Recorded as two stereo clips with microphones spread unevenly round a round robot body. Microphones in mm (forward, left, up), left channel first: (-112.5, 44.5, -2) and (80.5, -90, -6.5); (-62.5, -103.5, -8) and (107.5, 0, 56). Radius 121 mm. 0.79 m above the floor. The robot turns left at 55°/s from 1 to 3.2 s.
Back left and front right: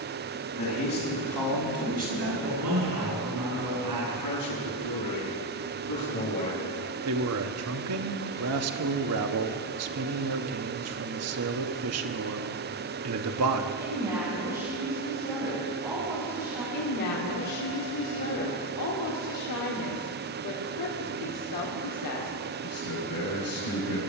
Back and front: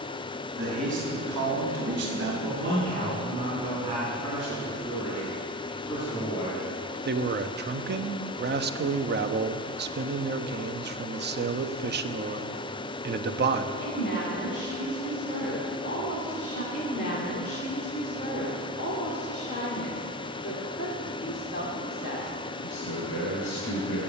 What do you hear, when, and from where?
0.6 s a man speaking: 80° left, 5.5 m; by 2.3 s 5° left, 5.5 m
2.4 s a man speaking: 10° left, 6.5 m; by 4.0 s 35° right, 6.5 m
4.1 s a man speaking: 140° left, 8 m
7.0 s a man speaking: 15° right, 1.1 m
13.8 s a woman speaking: 110° right, 6 m
16.7 s a woman speaking: 160° left, 2.5 m
22.6 s a man speaking: 170° right, 8 m